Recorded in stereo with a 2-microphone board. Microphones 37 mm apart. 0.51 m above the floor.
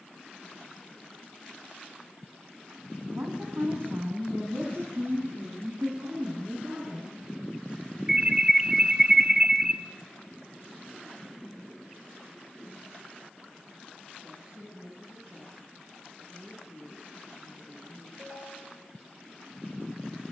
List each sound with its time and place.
3.1 s a woman speaking: 70° right (ahead or behind), 4.5 m; by 7.1 s 55° right (ahead or behind), 8 m
8.1 s an alarm: 15° right (ahead or behind), 3 m
14.2 s a woman speaking: 20° right (ahead or behind), 9.5 m
18.2 s a ringtone: 45° right (ahead or behind), 4 m